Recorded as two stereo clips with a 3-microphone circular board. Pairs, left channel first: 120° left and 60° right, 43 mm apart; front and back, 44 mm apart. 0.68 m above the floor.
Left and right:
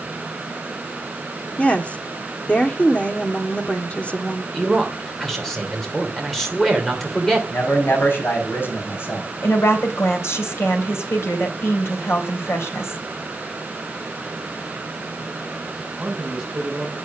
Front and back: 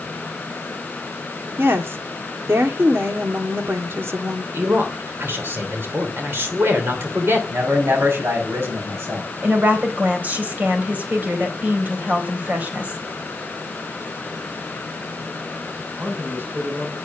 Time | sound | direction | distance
1.6 | a woman speaking | 175° left | 1.7 m
4.5 | a man speaking | 155° right | 2.5 m
7.5 | a man speaking | 150° left | 5.5 m
9.4 | a woman speaking | 130° left | 3.5 m
16.0 | a man speaking | 145° right | 7 m